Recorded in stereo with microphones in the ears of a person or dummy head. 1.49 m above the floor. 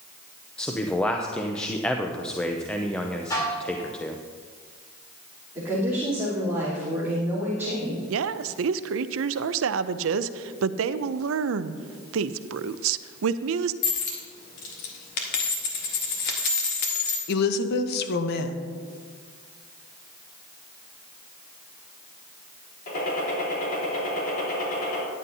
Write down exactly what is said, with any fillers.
This will be the last game she ever persuades any young innocent to take her to. The conditions of her life were in no way changed. Yes, these creatures are savages, but they will learn, these brutes, with music. Elizabeth's Roman.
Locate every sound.
0.6 s a man speaking: 10° left (ahead or behind), 0.7 m
3.3 s dishes clattering: 15° left (ahead or behind), 3 m
5.5 s a woman speaking: 10° right (ahead or behind), 3.5 m
8.1 s a woman speaking: 80° right, 0.5 m
13.8 s a dropped coin: 45° left (ahead or behind), 1.3 m
17.3 s a woman speaking: 65° left (ahead or behind), 1.0 m
22.9 s a gunshot: 55° left (ahead or behind), 4 m